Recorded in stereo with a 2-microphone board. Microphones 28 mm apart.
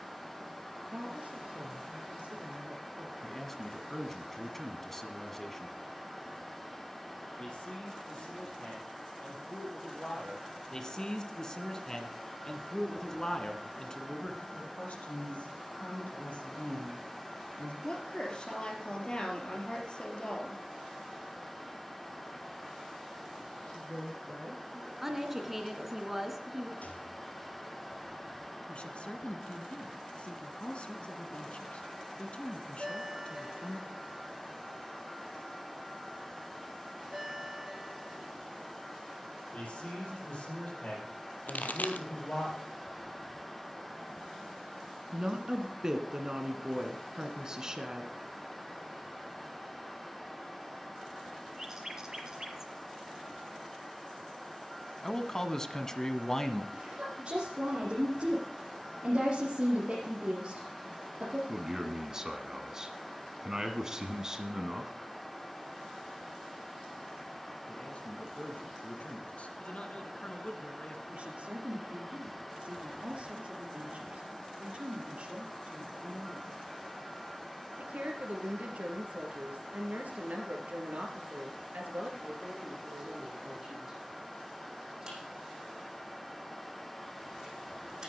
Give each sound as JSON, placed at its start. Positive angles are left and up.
{"t": 0.9, "sound": "a woman speaking", "side_deg": -70, "distance_m": 3.5}
{"t": 3.2, "sound": "a man speaking", "side_deg": 15, "distance_m": 1.5}
{"t": 7.4, "sound": "a man speaking", "side_deg": 30, "distance_m": 5.5}
{"t": 10.7, "sound": "a man speaking", "side_deg": 25, "distance_m": 1.9}
{"t": 14.6, "sound": "a woman speaking", "side_deg": 75, "distance_m": 4.0}
{"t": 17.8, "sound": "a woman speaking", "side_deg": 40, "distance_m": 3.5}
{"t": 23.6, "sound": "a woman speaking", "side_deg": 60, "distance_m": 3.5}
{"t": 25.0, "sound": "a woman speaking", "side_deg": -5, "distance_m": 1.9}
{"t": 26.8, "sound": "a rattle", "side_deg": 70, "distance_m": 1.6}
{"t": 28.7, "sound": "a woman speaking", "side_deg": 45, "distance_m": 1.4}
{"t": 32.8, "sound": "a ringtone", "side_deg": -30, "distance_m": 7.0}
{"t": 39.5, "sound": "a man speaking", "side_deg": 60, "distance_m": 6.0}
{"t": 41.5, "sound": "a pop", "side_deg": 80, "distance_m": 0.9}
{"t": 45.1, "sound": "a woman speaking", "side_deg": -30, "distance_m": 1.5}
{"t": 51.6, "sound": "a bird", "side_deg": -20, "distance_m": 2.0}
{"t": 55.0, "sound": "a man speaking", "side_deg": 20, "distance_m": 1.0}
{"t": 56.7, "sound": "a woman speaking", "side_deg": -35, "distance_m": 4.0}
{"t": 61.5, "sound": "a man speaking", "side_deg": -20, "distance_m": 1.5}
{"t": 67.7, "sound": "a man speaking", "side_deg": 55, "distance_m": 3.0}
{"t": 69.6, "sound": "a man speaking", "side_deg": 50, "distance_m": 1.5}
{"t": 71.1, "sound": "a woman speaking", "side_deg": -55, "distance_m": 4.5}
{"t": 77.8, "sound": "a woman speaking", "side_deg": -70, "distance_m": 3.0}
{"t": 82.2, "sound": "keys jangling", "side_deg": -30, "distance_m": 7.0}